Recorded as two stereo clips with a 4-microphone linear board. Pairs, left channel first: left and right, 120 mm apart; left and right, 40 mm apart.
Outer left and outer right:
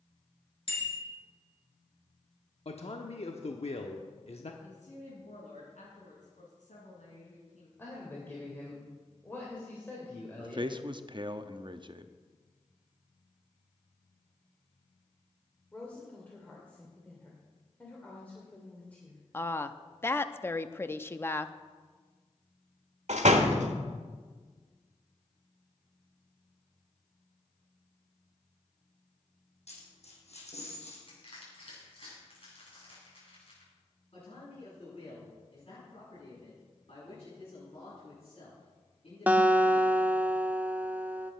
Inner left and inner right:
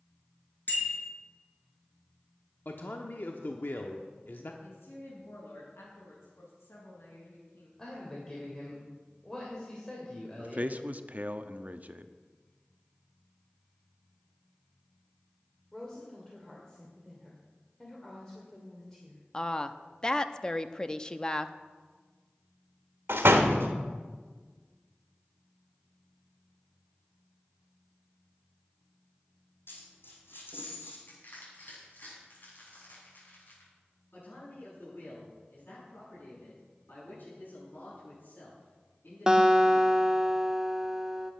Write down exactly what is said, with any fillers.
Autonomy of the will, is that? The Syrian warlord afterwards forced several Nairi kings. I haven't been keeping him. What has he said to you, Her Elliot? face was pale and rigid. Rosa felt her heart sink within her, and her eyes were filling with tears. Ah, that's very pretty, she laughed. Autonomy of the will is that property of it by which it is a law to itself, independent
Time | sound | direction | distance
0.7 | a bicycle bell | 45° left (ahead or behind) | 7 m
2.6 | a man speaking | 60° left (ahead or behind) | 1.0 m
4.6 | a woman speaking | 85° left | 5.5 m
7.8 | a man speaking | 15° left (ahead or behind) | 3 m
10.4 | a man speaking | 40° right (ahead or behind) | 0.7 m
15.7 | a woman speaking | 15° left (ahead or behind) | 2.5 m
19.3 | a woman speaking | 20° left (ahead or behind) | 0.6 m
23.1 | a door slam | 70° right (ahead or behind) | 1.3 m
29.7 | a dropped coin | 65° left (ahead or behind) | 4.5 m
31.1 | crushing | 50° left (ahead or behind) | 7 m
34.1 | a man speaking | 50° left (ahead or behind) | 8 m
39.3 | a guitar | 15° right (ahead or behind) | 1.0 m